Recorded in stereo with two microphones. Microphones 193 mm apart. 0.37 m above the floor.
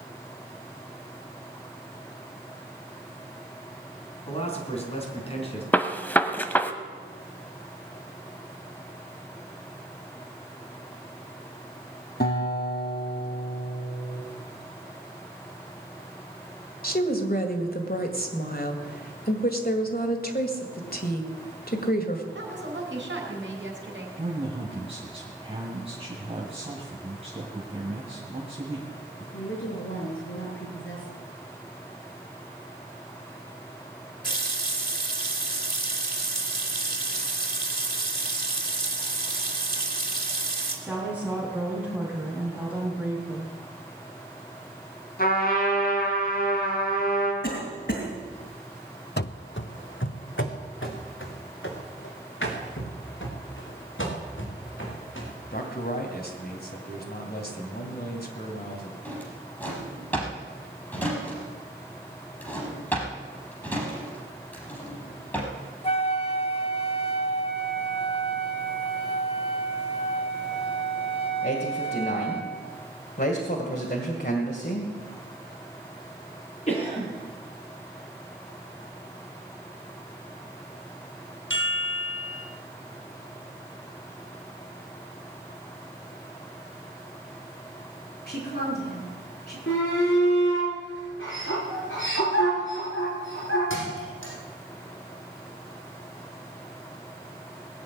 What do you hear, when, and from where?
4.3 s a man speaking: 30° left (ahead or behind), 3.5 m
5.7 s a gunshot: 10° left (ahead or behind), 0.9 m
12.2 s a guitar: 50° left (ahead or behind), 6 m
16.8 s a woman speaking: 50° left (ahead or behind), 2 m
22.4 s a woman speaking: 65° right (ahead or behind), 3.5 m
24.2 s a man speaking: 30° right (ahead or behind), 2 m
29.3 s a woman speaking: 80° left, 7.5 m
34.2 s a running tap: 50° right (ahead or behind), 3 m
40.9 s a woman speaking: 5° right (ahead or behind), 3.5 m
45.2 s a trumpet: 50° left (ahead or behind), 3.5 m
47.4 s a cough: 70° left (ahead or behind), 2.5 m
49.2 s running footsteps: 60° left (ahead or behind), 0.6 m; by 55.3 s 75° left (ahead or behind), 7.5 m
55.5 s a man speaking: 50° left (ahead or behind), 2.5 m
59.0 s a drawer: 10° left (ahead or behind), 5 m
65.8 s a flute: 30° left (ahead or behind), 1.0 m
71.4 s a man speaking: 50° left (ahead or behind), 2.5 m
76.7 s a cough: 35° left (ahead or behind), 4 m
81.5 s a chime: 75° left (ahead or behind), 1.8 m
88.3 s a woman speaking: 50° left (ahead or behind), 8.5 m
89.7 s a shout: 75° left (ahead or behind), 6.5 m
93.7 s a thud: 80° left, 5.5 m